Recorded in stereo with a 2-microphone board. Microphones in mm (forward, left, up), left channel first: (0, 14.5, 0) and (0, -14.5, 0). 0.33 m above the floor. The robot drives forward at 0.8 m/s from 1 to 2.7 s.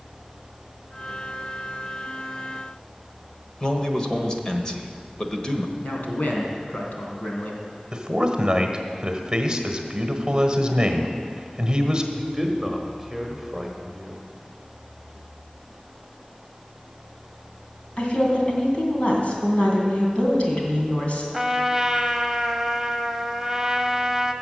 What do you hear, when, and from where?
3.6 s a man speaking: 30° left (ahead or behind), 1.3 m
5.8 s a man speaking: 65° left (ahead or behind), 2.5 m
7.9 s a man speaking: 25° right (ahead or behind), 1.3 m
12.1 s a man speaking: centre (ahead or behind), 1.7 m
18.0 s a woman speaking: 40° left (ahead or behind), 3 m
21.3 s a trumpet: 10° right (ahead or behind), 0.7 m